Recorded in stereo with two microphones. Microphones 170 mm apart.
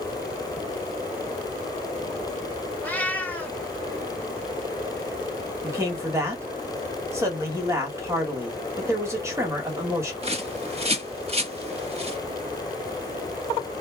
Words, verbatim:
You came for that? Suddenly he laughed heartily, but there was a tremor of emotion.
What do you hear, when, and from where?
2.8 s a cat meowing: 10° left (ahead or behind), 0.9 m
5.6 s a man speaking: 15° right (ahead or behind), 1.7 m
10.2 s a bird: 35° right (ahead or behind), 1.4 m